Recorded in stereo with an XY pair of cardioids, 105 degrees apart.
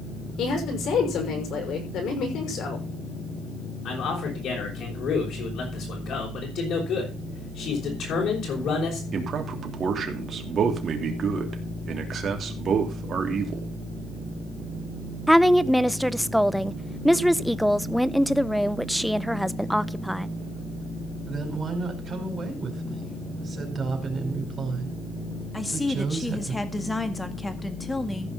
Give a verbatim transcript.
He has been saying some things lately that made me think so. I've offered to get her a kangaroo if she would let this one go, but it did no good. She's determined to run us... In proper proportions, both may be good. In excess, both are evil. Having administered a scolding, Missus Eagles went into the room which she and her husband occupied. Then why not come away with me? Said Dobbin in reply. I see that she has had designs on Captain Tilney,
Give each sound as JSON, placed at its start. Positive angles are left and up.
{"t": 0.4, "sound": "a woman speaking", "azimuth_deg": 70, "distance_m": 6.0}
{"t": 3.9, "sound": "a man speaking", "azimuth_deg": 65, "distance_m": 5.5}
{"t": 9.1, "sound": "a man speaking", "azimuth_deg": -50, "distance_m": 3.0}
{"t": 15.3, "sound": "a woman speaking", "azimuth_deg": -5, "distance_m": 0.7}
{"t": 21.3, "sound": "a woman speaking", "azimuth_deg": -40, "distance_m": 5.0}
{"t": 25.5, "sound": "a woman speaking", "azimuth_deg": 10, "distance_m": 2.0}